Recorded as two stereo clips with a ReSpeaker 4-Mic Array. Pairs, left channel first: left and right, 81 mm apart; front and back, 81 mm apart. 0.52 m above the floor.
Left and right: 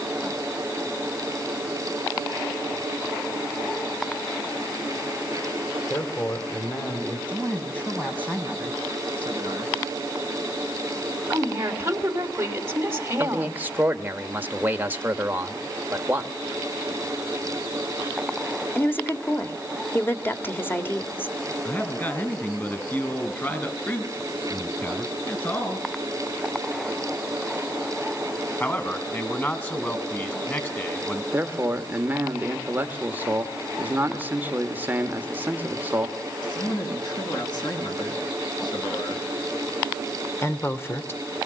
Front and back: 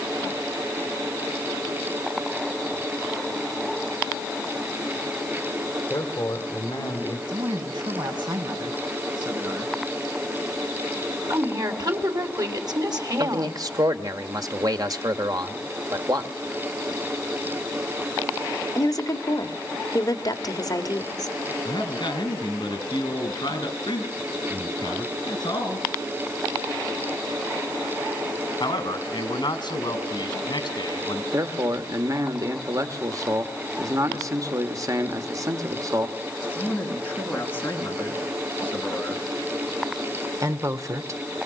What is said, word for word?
Careful, the man. Come on, come on, climb at it. Come here, come directly. It's Miss Hale. Something extraordinary must await us further on. But what? And he was a good boy. He lived up to his ideals. I haven't got anything but a few old dried up fruit in the cupboard. That's all. However, they were not so well pleased next day when... Therefore, in man, the intellectual soul is not essentially the same as the sensitive soul. I wanted to travel outside, Mother. And Beaufort.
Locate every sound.
5.9 s a man speaking: 40° left, 3 m
7.3 s a man speaking: 165° left, 5 m
11.3 s a woman speaking: 150° right, 3 m
13.2 s a man speaking: 150° right, 1.4 m
18.8 s a woman speaking: 30° left, 1.6 m
21.6 s a man speaking: 25° left, 4.5 m
28.6 s a man speaking: 30° left, 4 m
31.3 s a man speaking: 150° right, 1.5 m
36.4 s a man speaking: 65° left, 6 m
40.4 s a woman speaking: 145° left, 1.6 m